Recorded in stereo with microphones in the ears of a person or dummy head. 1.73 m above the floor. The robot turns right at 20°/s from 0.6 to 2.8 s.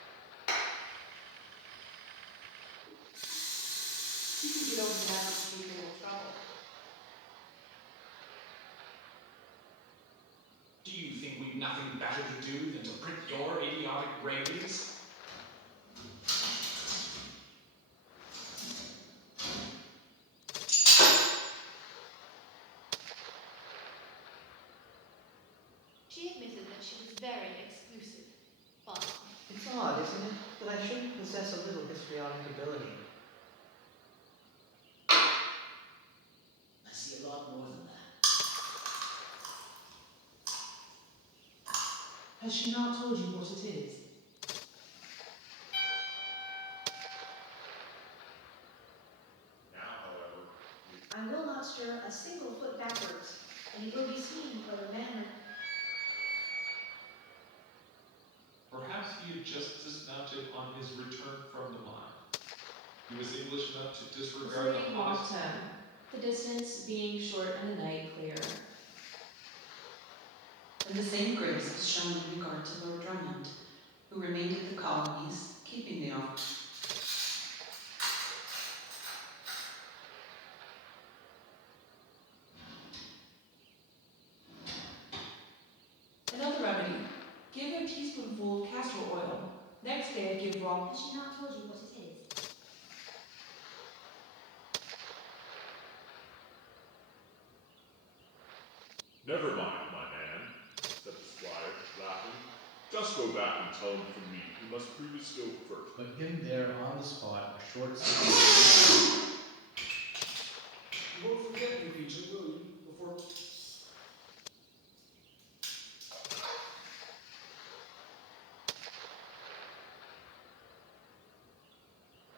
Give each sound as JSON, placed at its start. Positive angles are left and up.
{"t": 0.5, "sound": "a clap", "side_deg": 50, "distance_m": 0.8}
{"t": 2.9, "sound": "a running tap", "side_deg": 10, "distance_m": 0.9}
{"t": 4.4, "sound": "a woman speaking", "side_deg": 40, "distance_m": 0.7}
{"t": 10.8, "sound": "a man speaking", "side_deg": -25, "distance_m": 0.7}
{"t": 15.3, "sound": "a cupboard door", "side_deg": 55, "distance_m": 1.8}
{"t": 20.7, "sound": "breaking glass", "side_deg": 40, "distance_m": 2.0}
{"t": 26.1, "sound": "a woman speaking", "side_deg": 0, "distance_m": 0.6}
{"t": 29.5, "sound": "a man speaking", "side_deg": -20, "distance_m": 0.5}
{"t": 35.1, "sound": "tapping", "side_deg": -20, "distance_m": 1.0}
{"t": 36.8, "sound": "a man speaking", "side_deg": 50, "distance_m": 0.8}
{"t": 38.2, "sound": "chewing", "side_deg": -75, "distance_m": 0.8}
{"t": 42.4, "sound": "a woman speaking", "side_deg": 40, "distance_m": 1.3}
{"t": 45.7, "sound": "a piano", "side_deg": 60, "distance_m": 1.1}
{"t": 49.7, "sound": "a man speaking", "side_deg": 45, "distance_m": 1.1}
{"t": 51.1, "sound": "a woman speaking", "side_deg": 75, "distance_m": 1.1}
{"t": 55.4, "sound": "a flute", "side_deg": 25, "distance_m": 1.6}
{"t": 58.7, "sound": "a man speaking", "side_deg": -30, "distance_m": 1.1}
{"t": 64.4, "sound": "a woman speaking", "side_deg": -35, "distance_m": 0.5}
{"t": 70.8, "sound": "a woman speaking", "side_deg": -15, "distance_m": 1.1}
{"t": 76.4, "sound": "cutlery clinking", "side_deg": -20, "distance_m": 1.6}
{"t": 82.5, "sound": "a drawer", "side_deg": 35, "distance_m": 1.6}
{"t": 86.3, "sound": "a woman speaking", "side_deg": 45, "distance_m": 1.3}
{"t": 90.9, "sound": "a woman speaking", "side_deg": 60, "distance_m": 1.4}
{"t": 99.2, "sound": "a man speaking", "side_deg": 50, "distance_m": 1.2}
{"t": 106.0, "sound": "a man speaking", "side_deg": -75, "distance_m": 0.9}
{"t": 108.0, "sound": "a scream", "side_deg": -55, "distance_m": 1.0}
{"t": 109.7, "sound": "a pop", "side_deg": -5, "distance_m": 0.7}
{"t": 111.1, "sound": "a man speaking", "side_deg": -30, "distance_m": 0.9}
{"t": 113.2, "sound": "tape being pulled", "side_deg": -15, "distance_m": 1.1}
{"t": 116.0, "sound": "a splash", "side_deg": -20, "distance_m": 1.5}